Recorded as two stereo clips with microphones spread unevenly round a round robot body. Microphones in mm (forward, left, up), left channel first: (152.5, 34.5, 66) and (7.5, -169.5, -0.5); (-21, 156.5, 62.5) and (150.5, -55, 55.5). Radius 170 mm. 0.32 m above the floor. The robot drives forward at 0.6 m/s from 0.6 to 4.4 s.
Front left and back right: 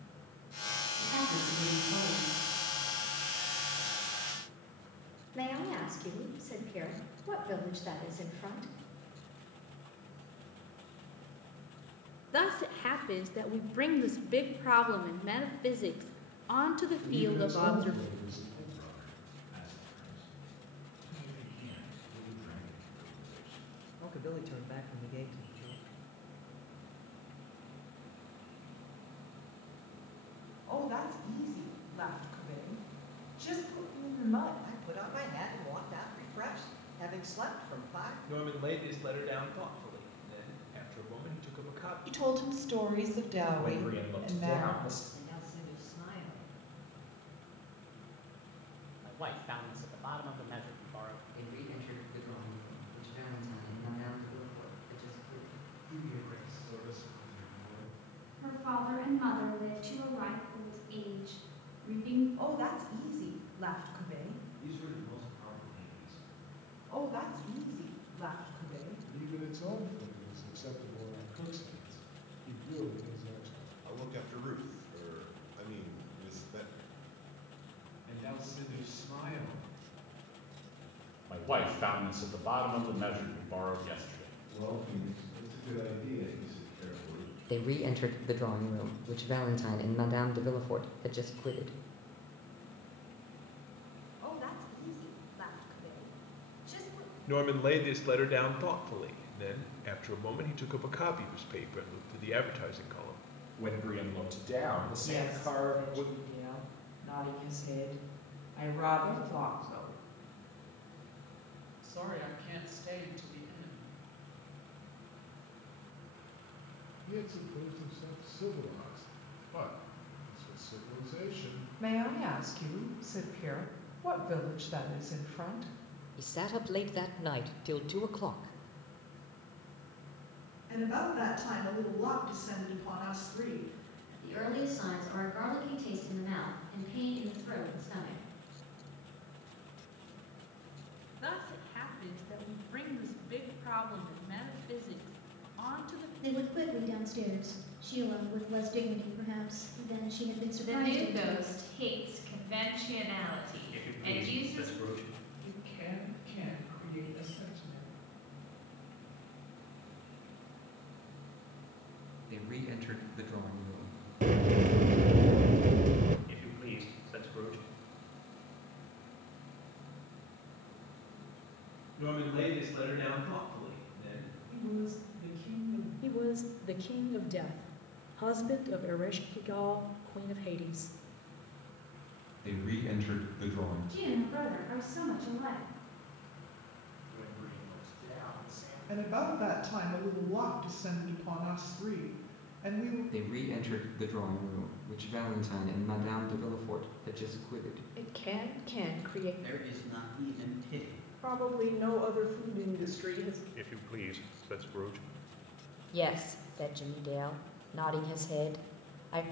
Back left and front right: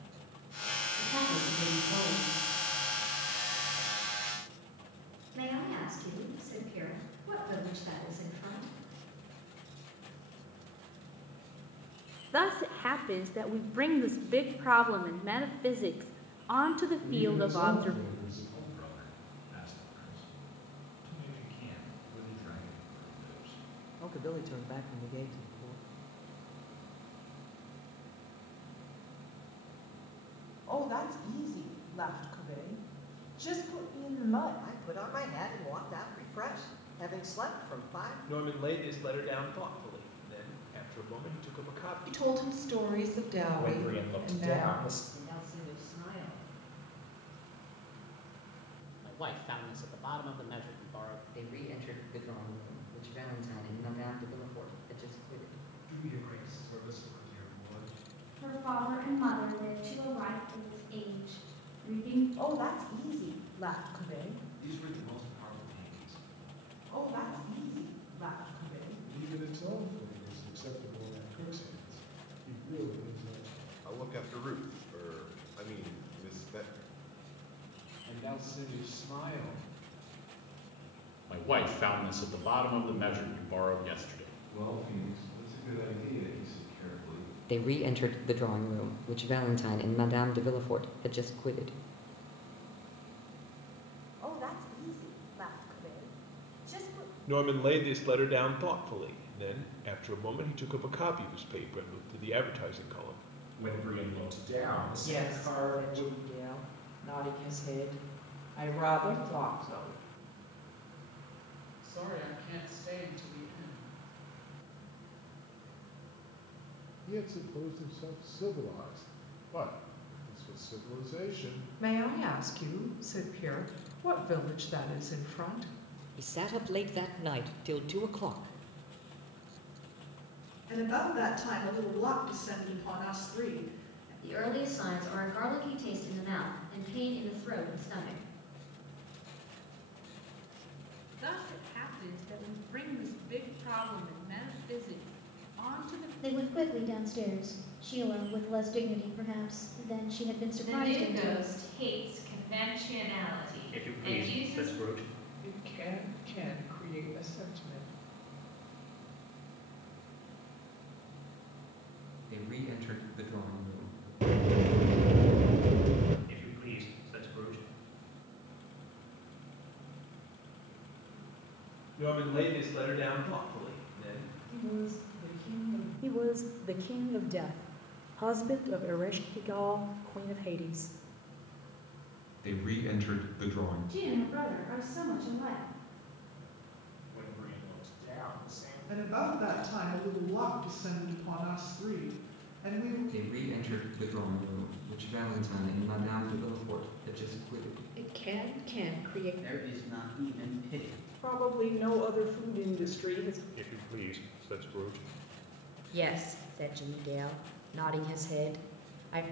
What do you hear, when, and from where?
1.0 s a woman speaking: 135° right, 6 m; by 2.3 s 140° right, 6.5 m
5.3 s a woman speaking: 30° right, 6 m
12.3 s a woman speaking: 15° left, 0.9 m
17.0 s a man speaking: 130° right, 4 m
18.5 s a man speaking: 105° left, 5 m
24.0 s a man speaking: 70° left, 0.9 m
30.7 s a woman speaking: 55° left, 3 m
34.6 s a man speaking: 155° right, 1.6 m
38.3 s a man speaking: 165° right, 1.4 m
42.1 s a woman speaking: 90° right, 1.6 m
43.6 s a man speaking: 75° left, 1.7 m
45.1 s a woman speaking: 35° left, 4.5 m
49.0 s a man speaking: 170° right, 1.2 m
51.3 s a man speaking: 75° left, 7 m
55.9 s a man speaking: 160° left, 6.5 m
58.4 s a woman speaking: 135° right, 4 m
62.4 s a woman speaking: 155° right, 1.9 m
64.6 s a man speaking: 125° left, 5 m
66.9 s a woman speaking: 35° right, 3.5 m
69.1 s a man speaking: 10° right, 3 m
73.8 s a man speaking: 145° right, 1.4 m
78.1 s a woman speaking: 60° left, 3 m
81.3 s a man speaking: 150° left, 1.8 m
84.5 s a man speaking: 130° left, 7 m
87.5 s a man speaking: 145° left, 0.9 m
94.2 s a woman speaking: 25° left, 2 m
97.3 s a man speaking: 5° left, 1.0 m
103.6 s a man speaking: 30° right, 4.5 m
105.0 s a woman speaking: 55° left, 6 m
111.8 s a woman speaking: 100° right, 2 m
117.1 s a man speaking: 55° left, 1.3 m
121.8 s a woman speaking: 155° left, 1.7 m
126.2 s a man speaking: 30° right, 0.9 m
130.7 s a woman speaking: 95° left, 6 m
134.2 s a woman speaking: 95° left, 6 m
141.2 s a woman speaking: 5° left, 2 m
146.2 s a woman speaking: 145° right, 2 m
150.6 s a woman speaking: 95° right, 3.5 m
153.7 s a man speaking: 45° left, 5.5 m
155.4 s a woman speaking: 65° left, 6 m
162.3 s a man speaking: 95° right, 1.9 m
164.2 s a sliding door: 105° right, 0.5 m
166.3 s a man speaking: 35° right, 4.5 m
172.0 s a man speaking: 65° left, 5 m
174.5 s a woman speaking: 125° right, 6.5 m
176.0 s a woman speaking: 20° left, 1.2 m
182.4 s a man speaking: 125° left, 2.5 m
183.9 s a woman speaking: 105° right, 2.5 m
187.1 s a man speaking: 110° left, 6.5 m
188.9 s a woman speaking: 80° right, 2 m
193.1 s a man speaking: 25° right, 2.5 m
198.0 s a woman speaking: 45° right, 1.4 m
199.4 s a man speaking: 135° right, 2.5 m
201.2 s a woman speaking: 175° right, 1.6 m
203.6 s a man speaking: 85° right, 0.9 m
205.9 s a woman speaking: 30° right, 1.3 m